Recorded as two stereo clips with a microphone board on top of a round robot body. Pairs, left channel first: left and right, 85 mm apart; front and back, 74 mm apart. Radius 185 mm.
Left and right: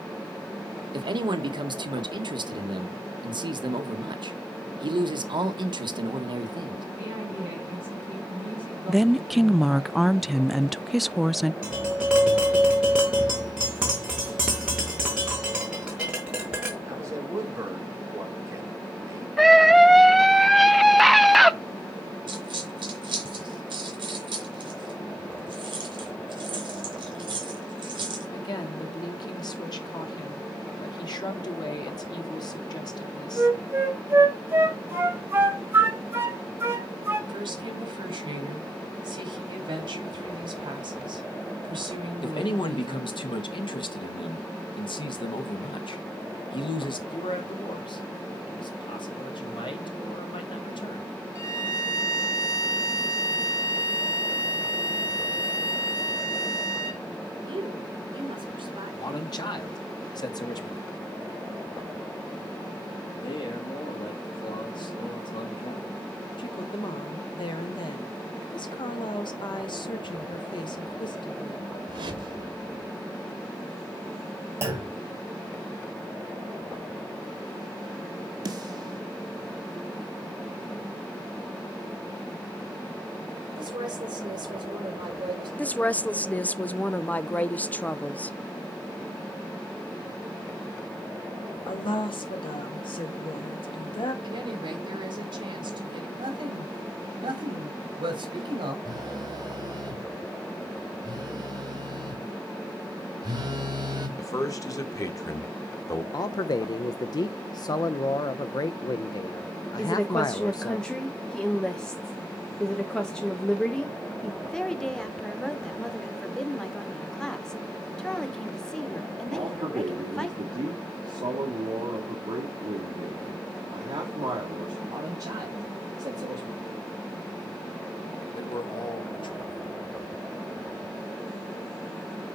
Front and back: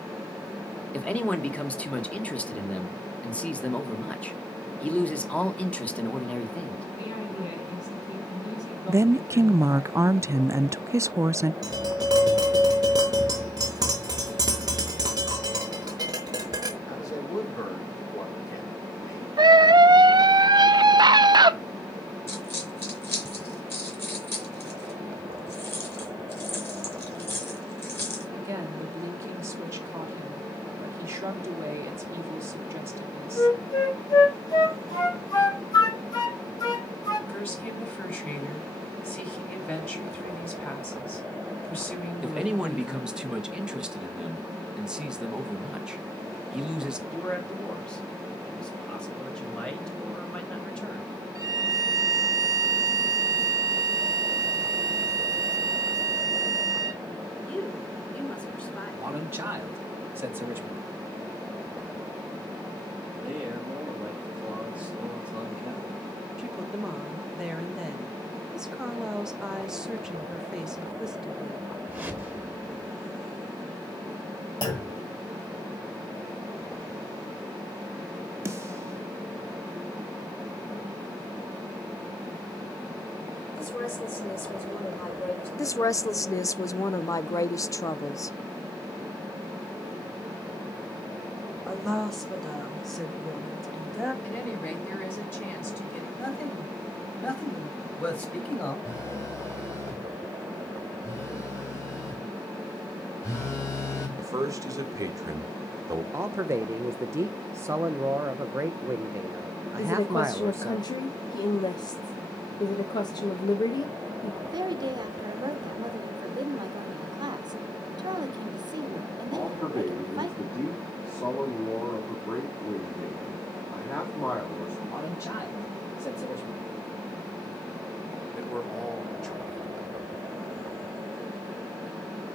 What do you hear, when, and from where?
0.9 s a man speaking: 70° right, 1.5 m
7.0 s a woman speaking: 20° right, 4.5 m
8.9 s a woman speaking: 175° right, 0.5 m
11.6 s tapping: 165° right, 0.7 m
16.9 s a man speaking: 35° right, 3 m
19.4 s a scream: straight behind, 0.8 m
22.3 s a dropped coin: 60° right, 4 m
28.3 s a woman speaking: 125° left, 2.0 m
33.4 s a flute: 25° right, 3.5 m
37.3 s a woman speaking: 65° right, 4.5 m
42.2 s a man speaking: 100° left, 1.6 m
47.1 s a man speaking: 80° left, 2.5 m
51.4 s a violin: 140° left, 3 m
57.4 s a woman speaking: 70° right, 4.5 m
59.0 s a man speaking: 120° left, 1.8 m
63.1 s a man speaking: 105° left, 3 m
66.4 s a woman speaking: 100° left, 1.9 m
71.9 s a whoosh: 110° right, 1.1 m
74.6 s a clunk: 30° right, 2.5 m
78.5 s a snare drum: 125° right, 0.7 m
83.6 s a woman speaking: 60° right, 4.5 m
85.6 s a woman speaking: 25° left, 0.9 m
91.7 s a woman speaking: 85° left, 1.8 m
94.2 s a woman speaking: 65° right, 3.5 m
96.2 s a man speaking: 65° right, 3.5 m
98.8 s a phone buzzing: 50° right, 2.5 m
104.2 s a man speaking: 140° left, 1.7 m
106.1 s a man speaking: 130° left, 0.5 m
109.8 s a woman speaking: 10° left, 1.2 m
114.4 s a woman speaking: 175° left, 1.0 m
119.3 s a man speaking: 60° right, 2 m
124.9 s a man speaking: 45° right, 2.5 m
128.3 s a man speaking: 80° left, 1.8 m